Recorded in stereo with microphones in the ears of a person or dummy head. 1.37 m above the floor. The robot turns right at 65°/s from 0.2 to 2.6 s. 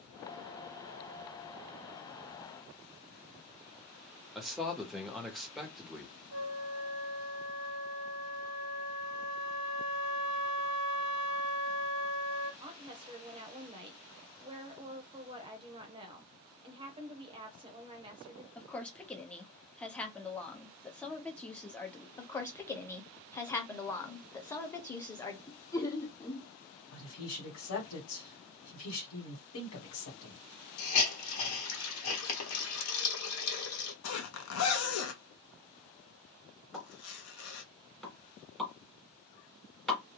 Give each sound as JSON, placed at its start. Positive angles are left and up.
{"t": 4.3, "sound": "a man speaking", "side_deg": 0, "distance_m": 1.0}
{"t": 6.3, "sound": "a flute", "side_deg": -75, "distance_m": 0.6}
{"t": 12.6, "sound": "a woman speaking", "side_deg": -25, "distance_m": 0.5}
{"t": 18.6, "sound": "a woman speaking", "side_deg": 10, "distance_m": 0.9}
{"t": 22.2, "sound": "a woman speaking", "side_deg": 15, "distance_m": 0.8}
{"t": 25.5, "sound": "laughter", "side_deg": 20, "distance_m": 1.1}
{"t": 26.9, "sound": "a woman speaking", "side_deg": 80, "distance_m": 1.5}
{"t": 30.8, "sound": "a hiss", "side_deg": 85, "distance_m": 1.3}
{"t": 34.0, "sound": "a zipper", "side_deg": 75, "distance_m": 0.8}
{"t": 36.7, "sound": "a pop", "side_deg": 5, "distance_m": 1.5}